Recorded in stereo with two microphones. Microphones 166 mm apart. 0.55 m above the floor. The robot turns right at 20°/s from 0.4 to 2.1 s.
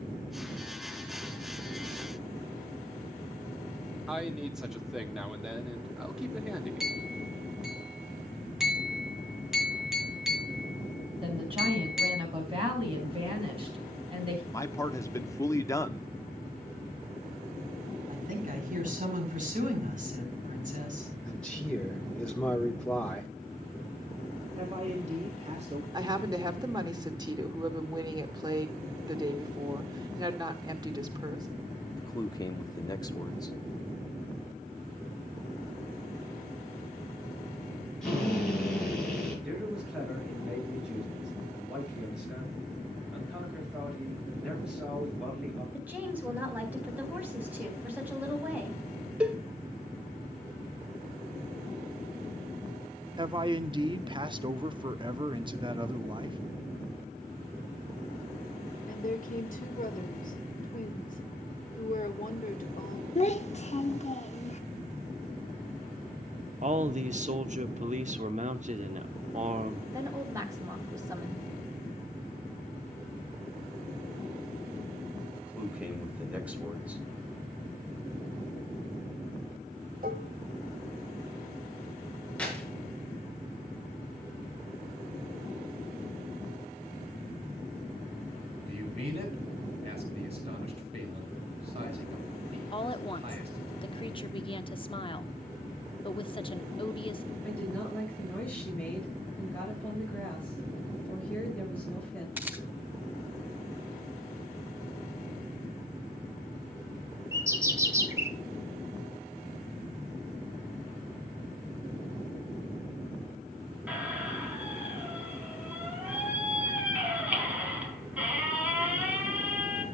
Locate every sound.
4.1 s a man speaking: 5° right (ahead or behind), 1.1 m
6.8 s a clink: 5° right (ahead or behind), 5.5 m
11.2 s a woman speaking: 30° right (ahead or behind), 5.5 m
14.5 s a man speaking: 20° left (ahead or behind), 0.8 m
18.1 s a woman speaking: 50° right (ahead or behind), 4 m
21.2 s a man speaking: 5° left (ahead or behind), 1.3 m
24.6 s a man speaking: 40° right (ahead or behind), 1.8 m
25.9 s a woman speaking: 25° right (ahead or behind), 1.7 m
32.0 s a man speaking: 25° left (ahead or behind), 0.7 m
38.0 s a drill: 5° left (ahead or behind), 9 m
39.4 s a man speaking: 5° right (ahead or behind), 8 m
45.7 s a woman speaking: 10° right (ahead or behind), 4.5 m
49.2 s a cowbell: 5° right (ahead or behind), 1.2 m
53.2 s a man speaking: 30° right (ahead or behind), 0.7 m
58.9 s a woman speaking: 55° left (ahead or behind), 1.7 m
63.1 s a child speaking: 45° left (ahead or behind), 0.8 m
66.6 s a man speaking: 45° right (ahead or behind), 0.9 m
69.9 s a woman speaking: 20° right (ahead or behind), 1.1 m
75.4 s a man speaking: 10° right (ahead or behind), 2.5 m
80.0 s dishes clattering: 60° right (ahead or behind), 1.6 m
82.4 s keys jangling: 10° left (ahead or behind), 5 m
88.7 s a man speaking: 35° right (ahead or behind), 6 m
92.7 s a woman speaking: 30° left (ahead or behind), 0.8 m
97.4 s a woman speaking: 10° left (ahead or behind), 8 m
102.4 s a camera shutter: 10° right (ahead or behind), 1.3 m
107.3 s a bird: 15° right (ahead or behind), 1.4 m
113.9 s a squeak: 10° right (ahead or behind), 4 m